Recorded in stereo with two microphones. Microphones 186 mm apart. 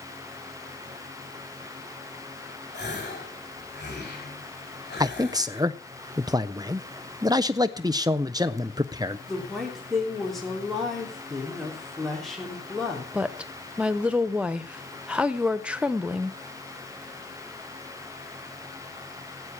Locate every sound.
2.7 s a gasp: 60° left (ahead or behind), 6.5 m
5.0 s a man speaking: 20° right (ahead or behind), 0.5 m
9.3 s a woman speaking: centre (ahead or behind), 3 m
13.1 s a woman speaking: 5° right (ahead or behind), 1.0 m